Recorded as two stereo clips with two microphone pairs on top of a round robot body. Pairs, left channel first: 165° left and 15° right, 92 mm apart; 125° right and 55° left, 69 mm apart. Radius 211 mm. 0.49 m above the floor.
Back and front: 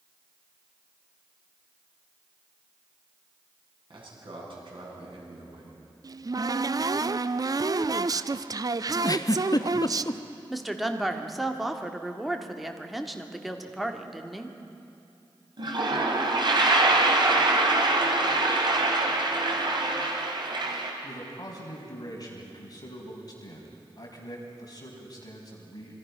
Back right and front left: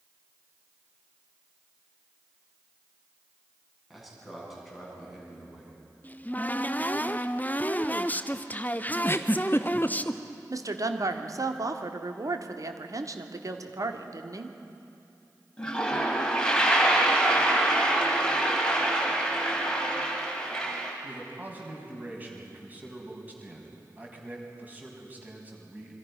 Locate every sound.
3.9 s a man speaking: 35° right, 8.5 m
6.0 s a cupboard door: 60° right, 0.6 m
9.0 s a giggle: 165° right, 1.2 m
10.5 s a woman speaking: 70° left, 2 m
15.6 s a toilet flushing: 50° right, 3.5 m
21.0 s a man speaking: 120° left, 4.5 m